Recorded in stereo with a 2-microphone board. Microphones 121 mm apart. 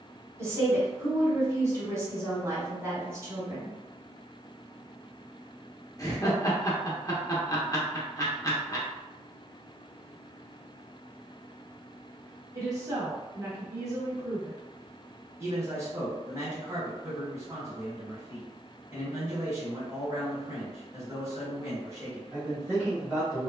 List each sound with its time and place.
0.4 s a woman speaking: 25° right (ahead or behind), 1.4 m
6.0 s laughter: 30° left (ahead or behind), 0.8 m
12.6 s a woman speaking: 30° right (ahead or behind), 0.9 m
15.4 s a man speaking: 25° right (ahead or behind), 1.1 m
22.3 s a man speaking: 10° right (ahead or behind), 1.3 m